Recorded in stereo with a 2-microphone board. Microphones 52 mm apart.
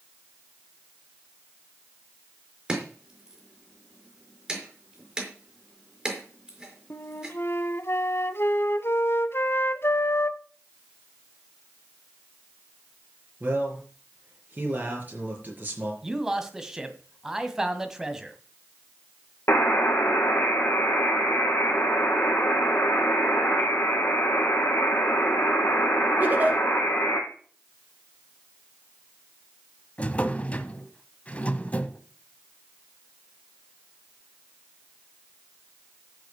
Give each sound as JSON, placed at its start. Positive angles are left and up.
{"t": 2.7, "sound": "chopping", "side_deg": -20, "distance_m": 4.5}
{"t": 6.9, "sound": "a flute", "side_deg": 50, "distance_m": 0.8}
{"t": 13.4, "sound": "a man speaking", "side_deg": -40, "distance_m": 5.0}
{"t": 16.0, "sound": "a man speaking", "side_deg": -10, "distance_m": 1.5}
{"t": 19.5, "sound": "a buzzer", "side_deg": 55, "distance_m": 3.5}
{"t": 26.2, "sound": "a giggle", "side_deg": -35, "distance_m": 2.5}
{"t": 30.0, "sound": "a drawer", "side_deg": 25, "distance_m": 1.0}